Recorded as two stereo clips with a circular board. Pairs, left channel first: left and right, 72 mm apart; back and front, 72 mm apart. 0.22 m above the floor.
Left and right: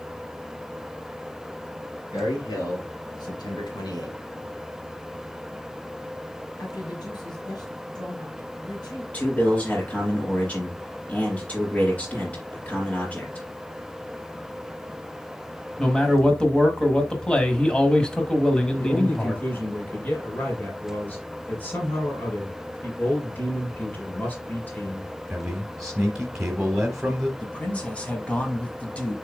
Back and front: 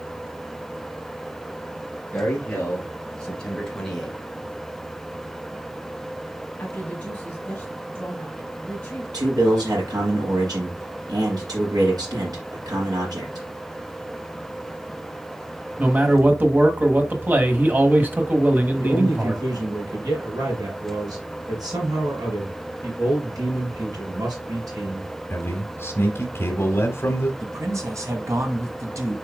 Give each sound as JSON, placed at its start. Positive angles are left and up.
{"t": 2.1, "sound": "a man speaking", "azimuth_deg": 105, "distance_m": 4.5}
{"t": 6.6, "sound": "a woman speaking", "azimuth_deg": 110, "distance_m": 5.0}
{"t": 9.1, "sound": "a man speaking", "azimuth_deg": 25, "distance_m": 4.5}
{"t": 15.8, "sound": "a man speaking", "azimuth_deg": 25, "distance_m": 1.4}
{"t": 18.8, "sound": "a man speaking", "azimuth_deg": 30, "distance_m": 5.0}
{"t": 25.3, "sound": "a man speaking", "azimuth_deg": -170, "distance_m": 1.1}
{"t": 27.4, "sound": "a man speaking", "azimuth_deg": 25, "distance_m": 2.0}